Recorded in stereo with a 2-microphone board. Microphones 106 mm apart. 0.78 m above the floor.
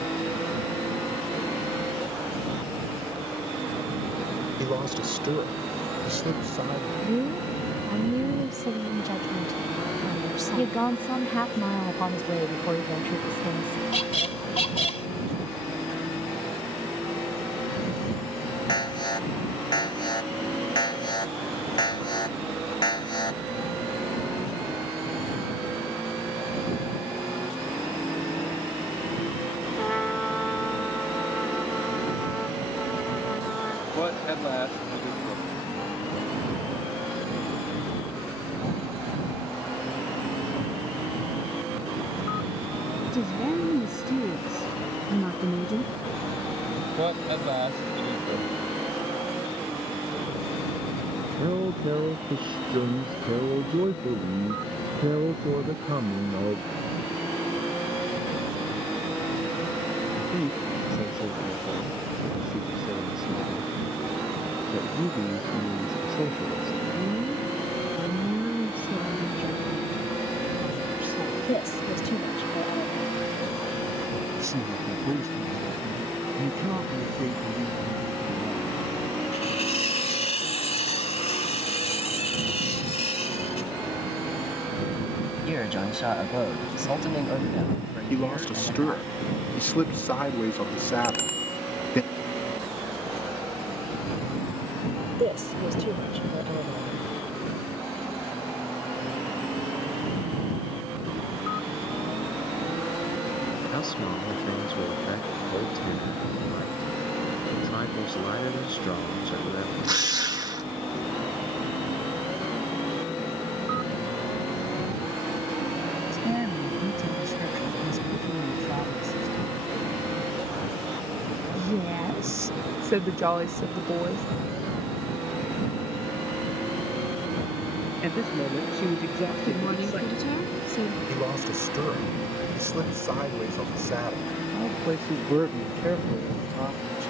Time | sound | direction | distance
4.6 | a man speaking | 40° right (ahead or behind) | ?
7.0 | a woman speaking | 35° right (ahead or behind) | ?
10.6 | a woman speaking | 15° left (ahead or behind) | ?
13.9 | a squeak | 80° left | ?
18.7 | an alarm | 45° left (ahead or behind) | ?
29.8 | a trumpet | 5° left (ahead or behind) | ?
34.0 | a man speaking | 20° left (ahead or behind) | ?
43.1 | a woman speaking | 5° right (ahead or behind) | ?
47.0 | a man speaking | 85° right | ?
51.4 | a man speaking | 50° right (ahead or behind) | ?
60.1 | a man speaking | 5° right (ahead or behind) | ?
66.9 | a woman speaking | 15° right (ahead or behind) | ?
71.5 | a woman speaking | 60° left (ahead or behind) | ?
74.4 | a man speaking | 30° right (ahead or behind) | ?
79.3 | cutlery clinking | 80° left | ?
85.5 | a man speaking | 10° right (ahead or behind) | ?
88.1 | a man speaking | 15° left (ahead or behind) | ?
91.0 | a bicycle bell | 20° left (ahead or behind) | ?
95.2 | a woman speaking | 75° right (ahead or behind) | ?
103.7 | a man speaking | 45° left (ahead or behind) | ?
109.8 | a drill | 40° right (ahead or behind) | ?
116.1 | a woman speaking | 30° right (ahead or behind) | ?
121.5 | a woman speaking | 25° right (ahead or behind) | ?
128.0 | a man speaking | 5° right (ahead or behind) | ?
129.5 | a woman speaking | 60° left (ahead or behind) | ?
131.1 | a man speaking | 25° right (ahead or behind) | ?
134.5 | a man speaking | 20° right (ahead or behind) | ?